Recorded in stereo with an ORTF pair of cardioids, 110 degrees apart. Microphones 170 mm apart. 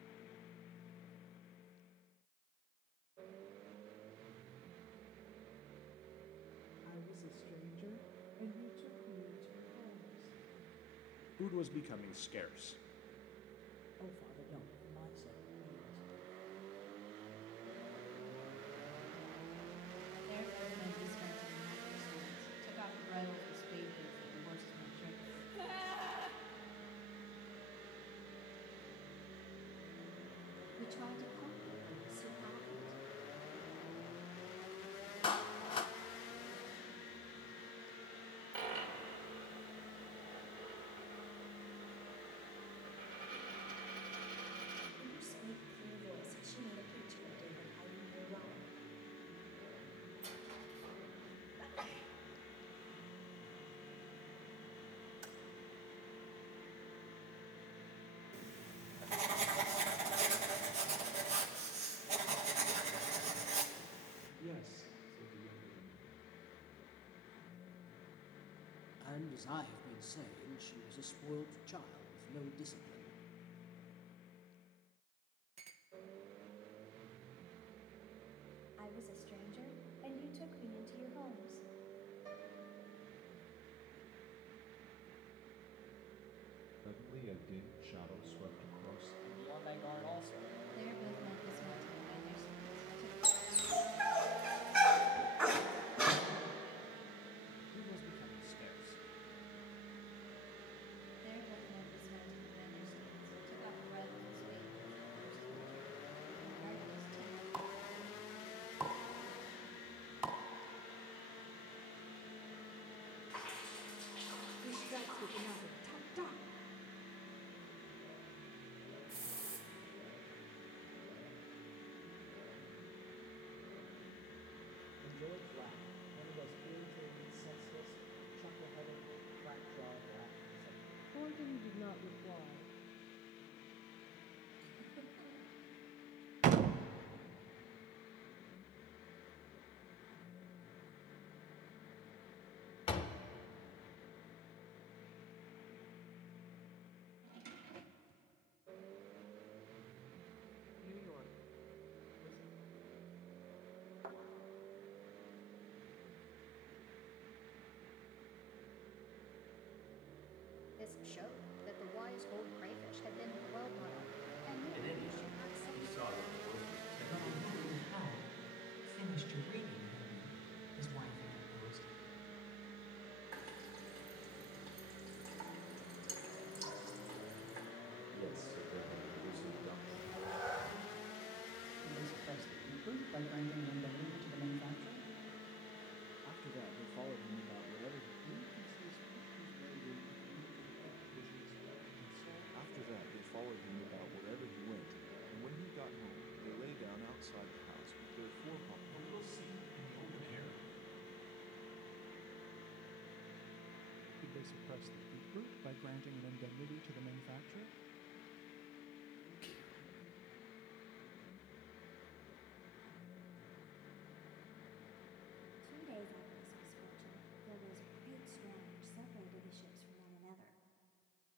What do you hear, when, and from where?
6.8 s a woman speaking: 55° left, 0.9 m; by 10.4 s 70° right, 1.7 m
11.4 s a man speaking: 50° left, 0.6 m
14.0 s a man speaking: 35° right, 1.2 m
20.3 s a woman speaking: 40° right, 2.5 m
25.2 s a gasp: 40° right, 1.9 m
30.8 s a woman speaking: 20° right, 1.4 m
35.2 s a clap: 30° left, 0.8 m
38.5 s a dropped coin: 55° right, 2.5 m
45.0 s a woman speaking: 20° right, 2.5 m
50.1 s a squeak: 40° right, 1.3 m
51.6 s a sneeze: 5° right, 1.7 m
55.2 s typing on a keyboard: 65° right, 2.5 m
58.3 s writing: 45° right, 1.3 m
64.4 s a man speaking: 35° right, 2 m
69.0 s a man speaking: 25° left, 0.8 m
75.6 s a clink: 40° right, 0.8 m
78.8 s a woman speaking: 15° right, 2.5 m
82.2 s a piano: 25° right, 2 m
86.8 s a man speaking: 35° right, 0.8 m
89.2 s a man speaking: 30° left, 1.1 m
90.8 s a woman speaking: 45° right, 2.5 m
93.2 s a dog barking: 5° right, 2.5 m
97.7 s a man speaking: 50° left, 1.0 m
101.2 s a woman speaking: 60° right, 2.5 m
107.5 s a pop: 10° right, 2.5 m
113.3 s dripping: 5° left, 1.2 m
114.6 s a woman speaking: 5° right, 1.4 m
119.1 s a hiss: 65° right, 2.5 m
125.0 s a man speaking: 40° right, 1.1 m
131.1 s a woman speaking: 35° left, 0.5 m
134.6 s a giggle: 60° right, 2 m
136.4 s a door slam: 50° right, 0.6 m
142.9 s a door slam: 30° left, 0.9 m
147.2 s a drawer: 60° right, 1.3 m
150.8 s a woman speaking: 10° left, 1.2 m
154.0 s a thud: 55° right, 1.9 m
160.8 s a woman speaking: 5° left, 1.0 m
164.7 s a man speaking: 70° right, 3 m
167.0 s a woman speaking: 65° right, 2.5 m
173.3 s a running tap: 70° right, 3 m
178.1 s a man speaking: 65° right, 1.3 m
179.9 s a cat meowing: 25° right, 2 m
181.8 s a man speaking: 15° right, 2 m
186.2 s a man speaking: straight ahead, 0.6 m
188.2 s a man speaking: 50° right, 1.7 m
192.5 s a man speaking: 35° right, 0.6 m
198.9 s a man speaking: 60° right, 2.5 m
204.2 s a man speaking: 50° right, 0.5 m
209.4 s whispering: 60° left, 0.6 m
215.6 s a woman speaking: 50° right, 1.8 m